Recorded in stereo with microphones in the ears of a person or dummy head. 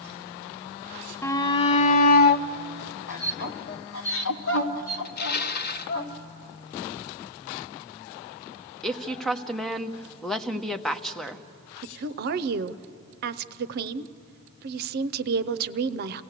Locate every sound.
1.2 s a shout: 15° left (ahead or behind), 0.5 m; by 6.0 s 80° left, 2.5 m
5.0 s crushing: 50° left (ahead or behind), 1.0 m
8.8 s a woman speaking: 5° left (ahead or behind), 1.0 m
11.8 s a woman speaking: 55° right (ahead or behind), 0.6 m